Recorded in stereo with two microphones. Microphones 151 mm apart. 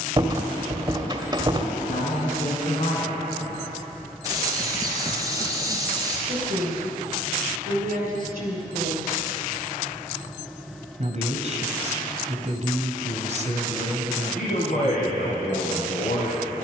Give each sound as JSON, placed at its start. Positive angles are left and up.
{"t": 0.2, "sound": "a rattle", "side_deg": -30, "distance_m": 1.3}
{"t": 1.8, "sound": "a man speaking", "side_deg": 55, "distance_m": 3.5}
{"t": 4.2, "sound": "a bird", "side_deg": -25, "distance_m": 2.0}
{"t": 6.3, "sound": "a woman speaking", "side_deg": -55, "distance_m": 3.0}
{"t": 11.0, "sound": "a man speaking", "side_deg": -50, "distance_m": 1.5}
{"t": 14.3, "sound": "a man speaking", "side_deg": 65, "distance_m": 2.5}